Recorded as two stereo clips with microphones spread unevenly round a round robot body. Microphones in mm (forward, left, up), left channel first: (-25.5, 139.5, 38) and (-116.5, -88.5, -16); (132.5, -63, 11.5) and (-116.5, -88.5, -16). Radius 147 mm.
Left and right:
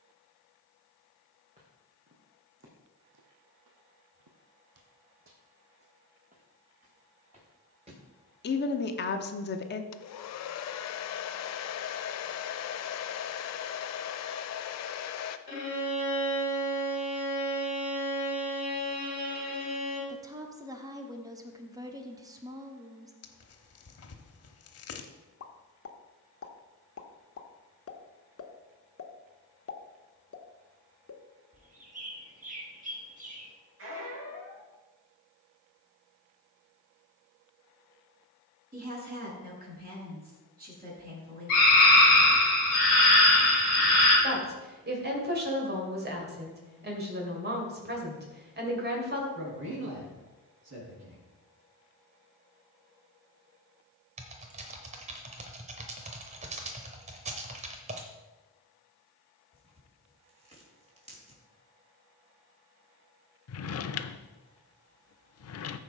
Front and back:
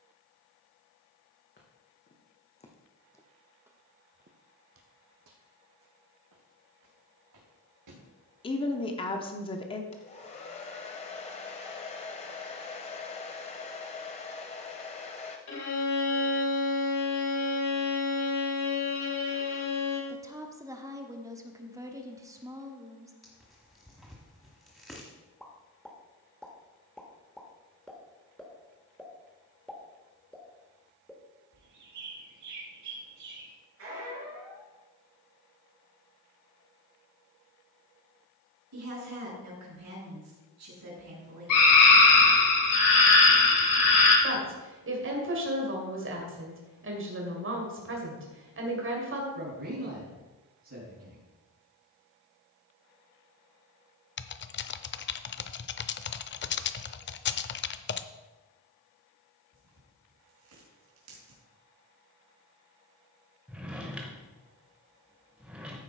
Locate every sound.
1.6 s footsteps: 40° right, 3 m; by 8.0 s straight behind, 4.5 m
8.4 s a woman speaking: 65° left, 0.8 m
9.9 s a hair dryer: 75° left, 0.5 m
15.5 s a violin: 5° left, 3 m
20.1 s a woman speaking: 130° right, 1.0 m
23.2 s tearing paper: 95° left, 1.0 m
25.4 s a pop: 100° left, 1.1 m
31.5 s a bird: 170° right, 3.5 m
33.8 s a squeak: 140° right, 4 m
38.7 s a woman speaking: 165° right, 5.5 m
41.5 s a scream: 15° left, 4.5 m
44.2 s a woman speaking: 150° right, 2.5 m
49.4 s a man speaking: 140° right, 4 m
54.2 s typing on a keyboard: 45° right, 0.6 m
59.5 s tearing paper: 175° right, 3 m
63.5 s a drawer: 100° left, 0.6 m